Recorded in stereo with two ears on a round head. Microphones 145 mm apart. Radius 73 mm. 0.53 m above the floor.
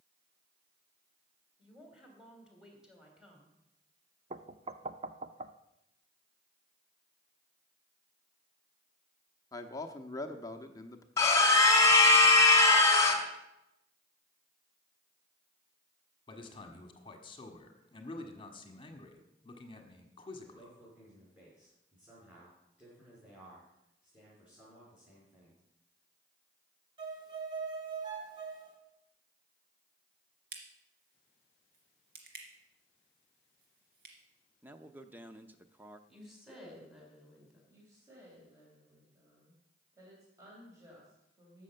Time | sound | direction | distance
1.6 | a woman speaking | 5° right (ahead or behind) | 3 m
4.3 | knocking | 35° right (ahead or behind) | 0.6 m
9.5 | a man speaking | 20° left (ahead or behind) | 0.9 m
11.2 | a scream | 20° left (ahead or behind) | 2 m
16.3 | a man speaking | 30° left (ahead or behind) | 1.7 m
20.4 | a man speaking | 10° right (ahead or behind) | 5.5 m
27.0 | a violin | 30° right (ahead or behind) | 2 m
30.5 | a crack | 60° right (ahead or behind) | 2.5 m
34.6 | a man speaking | 10° right (ahead or behind) | 0.7 m
36.1 | a woman speaking | 5° right (ahead or behind) | 4.5 m
37.7 | a woman speaking | 20° right (ahead or behind) | 3.5 m